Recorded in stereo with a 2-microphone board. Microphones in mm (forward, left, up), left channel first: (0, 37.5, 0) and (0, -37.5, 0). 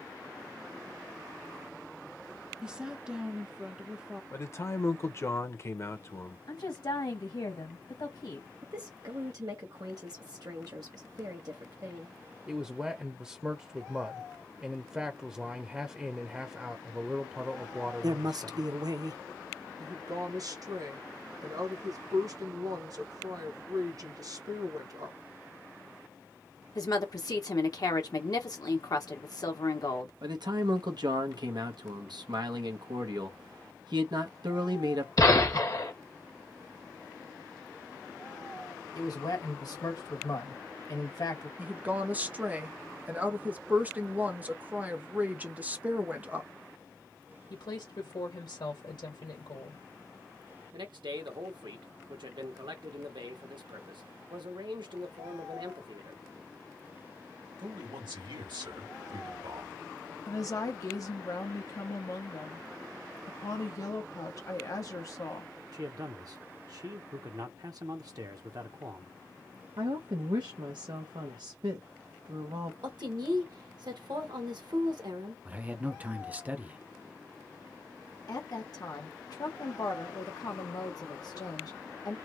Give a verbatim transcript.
He sat down in front of a fire. By the time Uncle John came out to him... I'm just dying to hear them, but they'll keep. But this going to make acquaintance with strangers was a very different thing. It was wet and besmirched with mud, and in fact was lying half in and half out of a little puddle of water. There must be a way. He had gone astray, and out of his bursting lungs a cry of rage and despair went up. His mother precedes him in a carriage magnificently encrusted with silver and gold. By the time Uncle John came out to him, smiling and cordial, he had not thoroughly made up... It was wet and besmirched with mud, and in fact he had gone astray, and out of his bursting lungs a cry of rage and despair went up. He placed before himself a definite goal. The next day the whole fleet, which had been collected in the bay for this purpose, was arranged in the form of an amphitheater. Only once a year, sir, and as I, gazing round me, come among them, upon a yellow pouch I azure saw. She had done this, she who could not pass him on the stairs without a qualm. I often wished myself on a spit, where while Octigny set forth on this fool's errand, but I had no time to study it. At that time, truck and barter were the common modes of exchange, and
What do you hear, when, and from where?
2.6 s a woman speaking: 10° right (ahead or behind), 0.7 m
4.3 s a man speaking: 40° left (ahead or behind), 0.7 m
6.5 s a woman speaking: 65° left (ahead or behind), 1.4 m
8.6 s a woman speaking: 60° right (ahead or behind), 1.1 m
12.5 s a man speaking: 10° right (ahead or behind), 0.6 m
18.0 s a man speaking: 55° right (ahead or behind), 0.7 m
19.8 s a woman speaking: 50° right (ahead or behind), 1.2 m
26.8 s a woman speaking: 55° left (ahead or behind), 1.2 m
30.2 s a man speaking: 70° right (ahead or behind), 0.9 m
35.2 s a gunshot: 50° left (ahead or behind), 1.5 m
38.9 s a man speaking: 55° left (ahead or behind), 1.5 m
41.6 s a woman speaking: 20° right (ahead or behind), 0.6 m
47.5 s a woman speaking: 65° left (ahead or behind), 1.3 m
50.7 s a man speaking: 80° right, 1.2 m
57.6 s a man speaking: 85° right, 1.5 m
60.3 s a woman speaking: 45° left (ahead or behind), 1.1 m
65.7 s a man speaking: 55° right (ahead or behind), 0.7 m
69.8 s a woman speaking: 75° right (ahead or behind), 0.8 m
72.8 s a woman speaking: 70° right (ahead or behind), 1.4 m
75.5 s a man speaking: 20° right (ahead or behind), 0.5 m
78.3 s a woman speaking: 60° left (ahead or behind), 1.1 m